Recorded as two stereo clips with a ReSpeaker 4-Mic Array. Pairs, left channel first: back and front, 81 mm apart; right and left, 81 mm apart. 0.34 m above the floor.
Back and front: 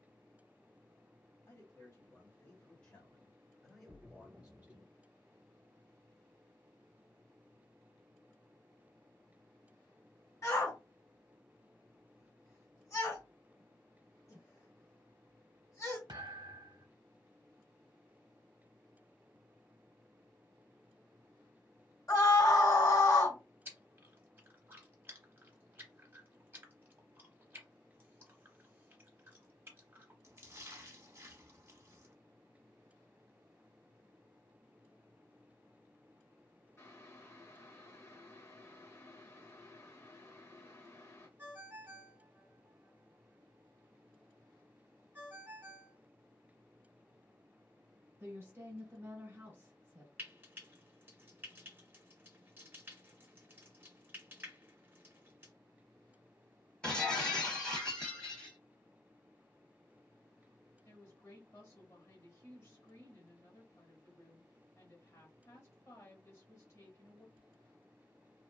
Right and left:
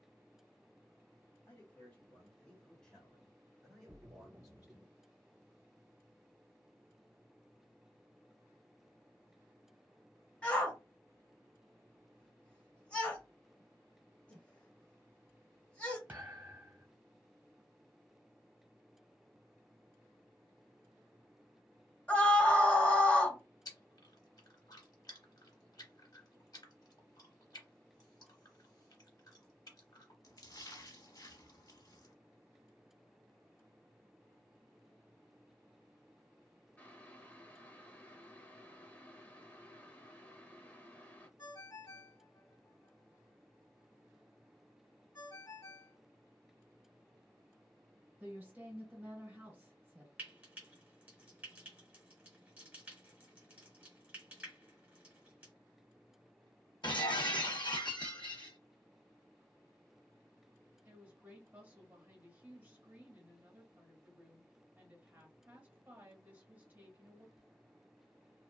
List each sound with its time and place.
1.5 s a man speaking: 150° right, 1.9 m; by 4.9 s 30° left, 1.5 m
3.9 s a splash: 45° left, 1.1 m
10.4 s a shout: 160° right, 1.4 m
16.1 s a thud: 25° left, 0.9 m
22.1 s a scream: 155° right, 1.4 m
23.6 s chewing: 60° right, 0.8 m
30.2 s a splash: 50° right, 0.8 m
36.8 s boiling: 150° right, 0.6 m
41.4 s a ringtone: 65° right, 1.0 m
48.2 s a woman speaking: 40° left, 1.4 m
50.2 s frying: 30° left, 1.5 m
56.8 s breaking glass: 100° right, 1.0 m
60.9 s a woman speaking: 145° left, 1.2 m
67.3 s whispering: 55° left, 1.1 m